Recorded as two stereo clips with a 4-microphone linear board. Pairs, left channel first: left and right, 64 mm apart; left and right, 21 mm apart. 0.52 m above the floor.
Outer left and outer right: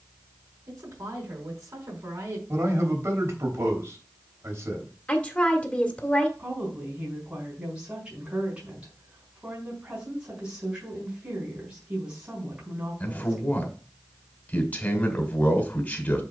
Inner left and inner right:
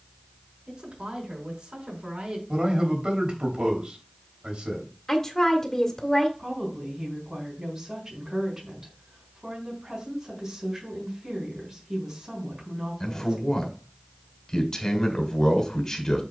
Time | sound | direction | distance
0.7 | a woman speaking | 55° right (ahead or behind) | 4.5 m
2.5 | a man speaking | 45° right (ahead or behind) | 3 m
5.1 | a woman speaking | 20° left (ahead or behind) | 1.5 m
6.4 | a woman speaking | 25° right (ahead or behind) | 3.5 m
13.0 | a man speaking | 30° left (ahead or behind) | 1.9 m